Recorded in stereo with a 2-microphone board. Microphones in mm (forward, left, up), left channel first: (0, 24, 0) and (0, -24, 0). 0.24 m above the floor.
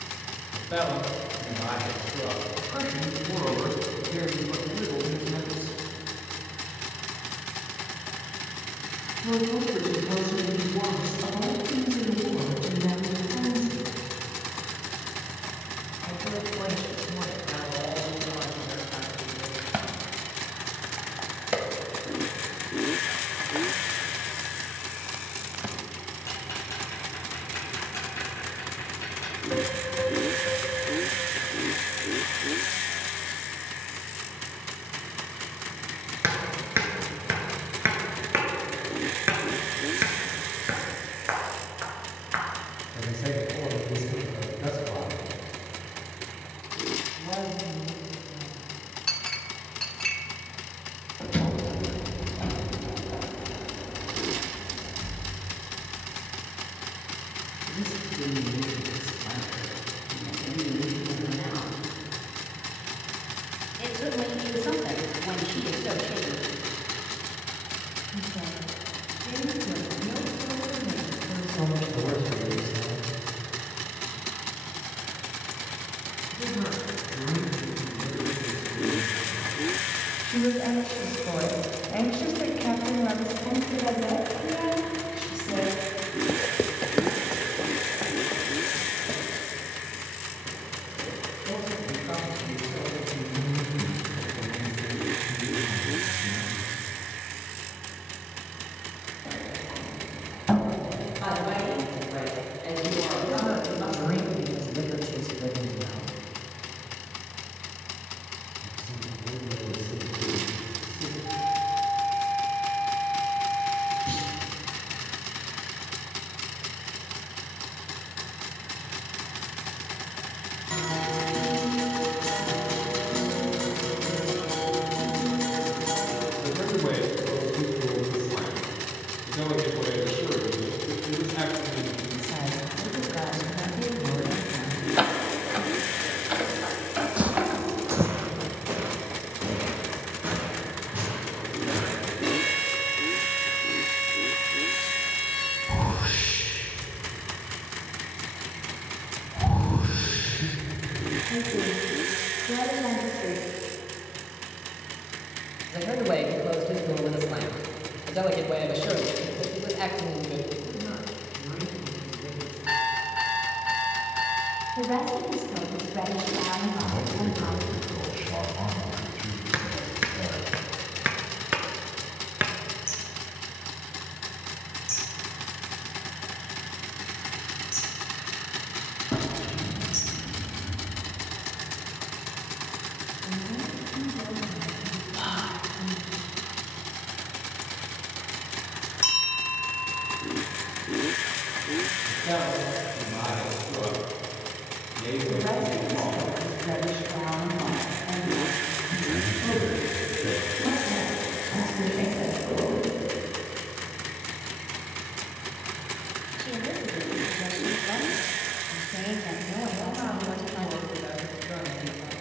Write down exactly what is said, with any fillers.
Bella, in my head shrugged. Discretion, moreover, carries but little independence. Lord Lockerty tells me he wants, of all things in the world, to marry Pansy. I told Blanche this morning, now we're all realizing their infatuation. As I said before, this came from the dust cloud. Why would you make it This diminution is splendid. You can't really leave it to her now. It certainly is something when she is so changed. Besides, James knows no proper name for a so much the worse for you, Sally. Did not dream to She was anxious for it. Anxious that Captain Levis tempted as that again, she said. Also, we found that she is so humiliating that the man said that she was By the way, Agent Wright, as you are a brother, you must drink because liquor tastes good in your mouth. Delegate Wade assured me that it, it is actually... Besides, little guys cannot be ignored unharmed. I see. Try the fantasy. As I turned away, he closed his door with a slam. The delegate way of assured me that he was acting in good... Did not drink because liquor... The recipe stock is reddish brown and light and light. The girl shot onward through the smothered air. Bella, in my head shrugged, gave way to the car. Reddish brown and light and light. What's that? Ask her check that door. She elicited the suggestion of running and saying that no one else knew where to find it. Without its gun,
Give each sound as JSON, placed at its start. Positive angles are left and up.
{"t": 0.5, "sound": "a man speaking", "side_deg": 20, "distance_m": 1.3}
{"t": 2.5, "sound": "a man speaking", "side_deg": -40, "distance_m": 1.5}
{"t": 9.2, "sound": "a woman speaking", "side_deg": -40, "distance_m": 1.9}
{"t": 16.0, "sound": "a woman speaking", "side_deg": 25, "distance_m": 2.5}
{"t": 17.4, "sound": "a woman speaking", "side_deg": 50, "distance_m": 2.5}
{"t": 19.6, "sound": "a crack", "side_deg": -30, "distance_m": 0.7}
{"t": 26.3, "sound": "ticking", "side_deg": 85, "distance_m": 2.5}
{"t": 29.5, "sound": "a piano", "side_deg": 45, "distance_m": 2.0}
{"t": 36.2, "sound": "hammering", "side_deg": -65, "distance_m": 1.3}
{"t": 42.9, "sound": "a man speaking", "side_deg": 25, "distance_m": 1.6}
{"t": 47.2, "sound": "a woman speaking", "side_deg": -25, "distance_m": 1.5}
{"t": 49.1, "sound": "a clink", "side_deg": 15, "distance_m": 0.8}
{"t": 51.2, "sound": "a sliding door", "side_deg": 30, "distance_m": 0.7}
{"t": 57.7, "sound": "a man speaking", "side_deg": 55, "distance_m": 1.8}
{"t": 63.8, "sound": "a woman speaking", "side_deg": -5, "distance_m": 1.2}
{"t": 68.1, "sound": "a woman speaking", "side_deg": 30, "distance_m": 1.4}
{"t": 71.4, "sound": "a man speaking", "side_deg": 30, "distance_m": 1.6}
{"t": 76.3, "sound": "a man speaking", "side_deg": -55, "distance_m": 1.6}
{"t": 80.2, "sound": "a woman speaking", "side_deg": 25, "distance_m": 1.1}
{"t": 83.5, "sound": "a woman speaking", "side_deg": -15, "distance_m": 2.0}
{"t": 86.3, "sound": "footsteps", "side_deg": 70, "distance_m": 0.6}
{"t": 91.5, "sound": "a man speaking", "side_deg": -65, "distance_m": 3.0}
{"t": 93.1, "sound": "a man speaking", "side_deg": -40, "distance_m": 1.3}
{"t": 99.2, "sound": "a sliding door", "side_deg": 0, "distance_m": 1.5}
{"t": 101.2, "sound": "a woman speaking", "side_deg": 5, "distance_m": 3.5}
{"t": 103.2, "sound": "a man speaking", "side_deg": 10, "distance_m": 0.9}
{"t": 108.6, "sound": "a man speaking", "side_deg": 40, "distance_m": 1.5}
{"t": 111.2, "sound": "a flute", "side_deg": 45, "distance_m": 2.0}
{"t": 114.1, "sound": "a clunk", "side_deg": 35, "distance_m": 2.0}
{"t": 120.7, "sound": "a guitar", "side_deg": 20, "distance_m": 1.6}
{"t": 126.4, "sound": "a man speaking", "side_deg": 25, "distance_m": 1.9}
{"t": 132.1, "sound": "a woman speaking", "side_deg": 15, "distance_m": 1.2}
{"t": 135.0, "sound": "a door slam", "side_deg": -25, "distance_m": 0.7}
{"t": 137.2, "sound": "footsteps", "side_deg": -30, "distance_m": 0.5}
{"t": 142.2, "sound": "a violin", "side_deg": -5, "distance_m": 2.5}
{"t": 145.7, "sound": "a whoosh", "side_deg": 35, "distance_m": 0.6}
{"t": 151.3, "sound": "a woman speaking", "side_deg": 65, "distance_m": 2.5}
{"t": 155.7, "sound": "a man speaking", "side_deg": -10, "distance_m": 0.9}
{"t": 160.6, "sound": "a man speaking", "side_deg": -35, "distance_m": 2.0}
{"t": 162.7, "sound": "an alarm clock", "side_deg": -30, "distance_m": 1.6}
{"t": 164.8, "sound": "a woman speaking", "side_deg": -35, "distance_m": 1.7}
{"t": 166.8, "sound": "a man speaking", "side_deg": -15, "distance_m": 1.1}
{"t": 169.5, "sound": "hammering", "side_deg": -40, "distance_m": 0.7}
{"t": 172.9, "sound": "hammering", "side_deg": 60, "distance_m": 2.0}
{"t": 179.1, "sound": "a drawer", "side_deg": 40, "distance_m": 1.3}
{"t": 183.2, "sound": "a woman speaking", "side_deg": 30, "distance_m": 1.1}
{"t": 185.1, "sound": "whispering", "side_deg": -5, "distance_m": 1.0}
{"t": 189.0, "sound": "a bell", "side_deg": 65, "distance_m": 2.5}
{"t": 192.1, "sound": "a man speaking", "side_deg": -5, "distance_m": 1.5}
{"t": 195.3, "sound": "a woman speaking", "side_deg": -45, "distance_m": 1.9}
{"t": 198.9, "sound": "a man speaking", "side_deg": 10, "distance_m": 2.5}
{"t": 200.6, "sound": "a woman speaking", "side_deg": -15, "distance_m": 2.5}
{"t": 206.4, "sound": "a woman speaking", "side_deg": 15, "distance_m": 1.0}
{"t": 209.7, "sound": "a woman speaking", "side_deg": -10, "distance_m": 1.5}